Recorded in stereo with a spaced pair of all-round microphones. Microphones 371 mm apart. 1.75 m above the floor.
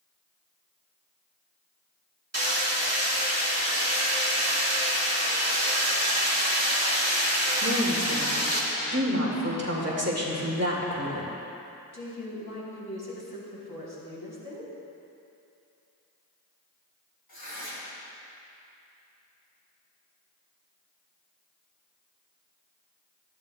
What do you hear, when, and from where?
2.3 s hammering: 45° right (ahead or behind), 1.9 m
7.6 s a woman speaking: 40° right (ahead or behind), 2 m
11.9 s a woman speaking: 80° left, 4 m
17.3 s tearing paper: 70° left (ahead or behind), 3.5 m